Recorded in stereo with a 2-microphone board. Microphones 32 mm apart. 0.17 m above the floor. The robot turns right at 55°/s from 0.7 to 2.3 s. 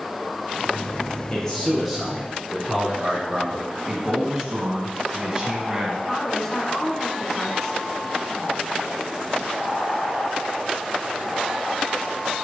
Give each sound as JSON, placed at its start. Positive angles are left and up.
{"t": 1.3, "sound": "a man speaking", "azimuth_deg": 155, "distance_m": 1.6}
{"t": 3.9, "sound": "a man speaking", "side_deg": -25, "distance_m": 1.2}
{"t": 6.0, "sound": "a woman speaking", "side_deg": 10, "distance_m": 1.6}